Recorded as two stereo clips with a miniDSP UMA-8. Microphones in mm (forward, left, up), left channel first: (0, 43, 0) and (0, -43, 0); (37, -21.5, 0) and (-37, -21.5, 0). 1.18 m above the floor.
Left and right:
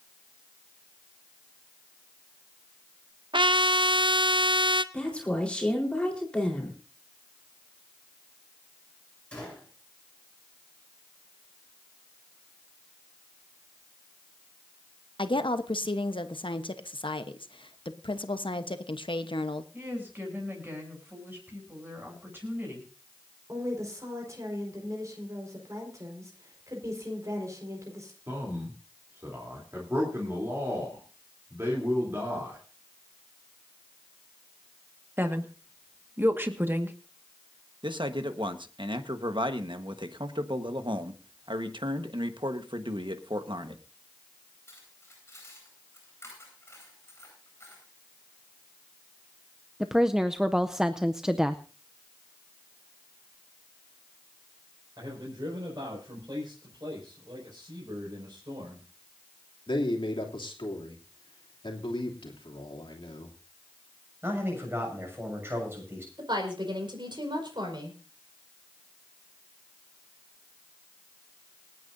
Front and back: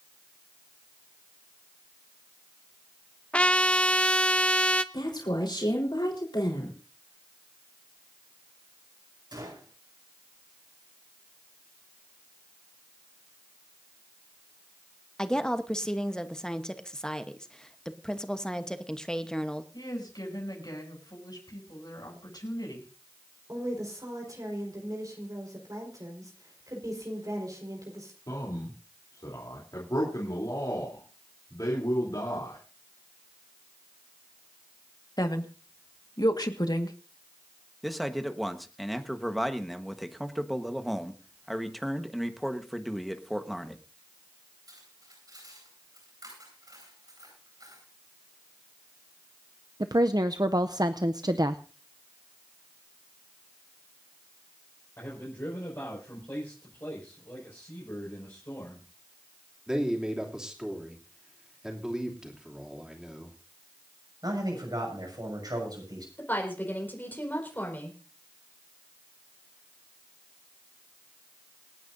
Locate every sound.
3.3 s a trumpet: 75° right, 0.6 m
4.9 s a woman speaking: 15° left, 4 m
9.3 s a gunshot: 165° left, 9 m
15.2 s a woman speaking: 80° left, 1.0 m
19.7 s a woman speaking: 25° right, 8.5 m
23.5 s a woman speaking: 140° right, 4.5 m
28.3 s a man speaking: 35° right, 3 m
35.2 s a woman speaking: 25° right, 1.7 m
37.8 s a man speaking: 90° right, 1.3 m
44.7 s cutlery clinking: 150° left, 9.5 m
49.8 s a woman speaking: 170° right, 0.6 m
55.0 s a man speaking: 50° right, 5.5 m
59.7 s a man speaking: 100° left, 3 m
64.2 s a man speaking: 155° right, 7 m
66.2 s a woman speaking: 65° right, 5 m